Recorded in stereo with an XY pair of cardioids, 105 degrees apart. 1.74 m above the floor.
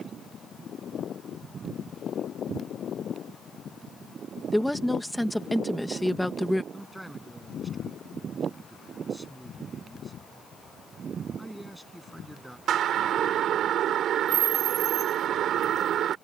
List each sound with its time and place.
4.5 s a woman speaking: straight ahead
6.7 s a man speaking: 10° right
12.7 s a siren: 70° right